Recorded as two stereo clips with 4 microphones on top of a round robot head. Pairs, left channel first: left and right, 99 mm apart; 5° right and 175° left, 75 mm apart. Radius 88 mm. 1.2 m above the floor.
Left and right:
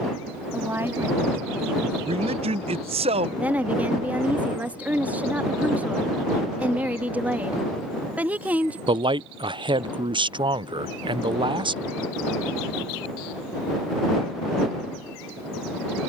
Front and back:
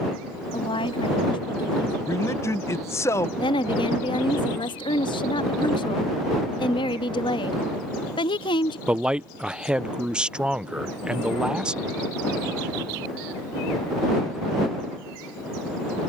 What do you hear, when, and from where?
0.5 s a woman speaking: 15° right
2.0 s a man speaking: 65° right
3.4 s a woman speaking: 10° right
8.9 s a man speaking: 110° right